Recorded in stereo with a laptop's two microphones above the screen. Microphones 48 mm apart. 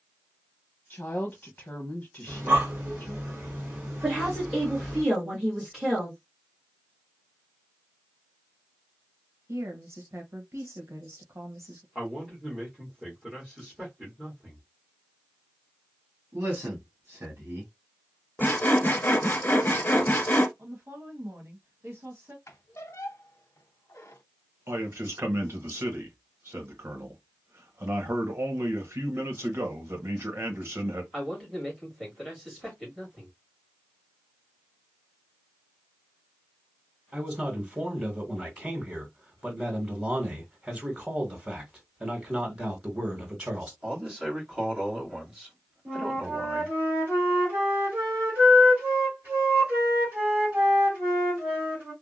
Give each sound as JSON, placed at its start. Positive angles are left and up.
{"t": 0.9, "sound": "a woman speaking", "side_deg": 40, "distance_m": 1.0}
{"t": 2.3, "sound": "breathing", "side_deg": -40, "distance_m": 1.5}
{"t": 4.0, "sound": "a woman speaking", "side_deg": -10, "distance_m": 1.6}
{"t": 9.5, "sound": "a woman speaking", "side_deg": -65, "distance_m": 1.1}
{"t": 11.9, "sound": "a man speaking", "side_deg": -10, "distance_m": 1.6}
{"t": 16.3, "sound": "a man speaking", "side_deg": -55, "distance_m": 1.4}
{"t": 18.4, "sound": "sawing", "side_deg": 40, "distance_m": 0.5}
{"t": 20.6, "sound": "a woman speaking", "side_deg": -60, "distance_m": 1.4}
{"t": 22.5, "sound": "a squeak", "side_deg": 85, "distance_m": 0.6}
{"t": 24.7, "sound": "a man speaking", "side_deg": -60, "distance_m": 1.1}
{"t": 31.1, "sound": "a man speaking", "side_deg": -5, "distance_m": 1.9}
{"t": 37.1, "sound": "a man speaking", "side_deg": -10, "distance_m": 1.2}
{"t": 43.8, "sound": "a man speaking", "side_deg": -20, "distance_m": 1.7}
{"t": 45.9, "sound": "a flute", "side_deg": -35, "distance_m": 2.0}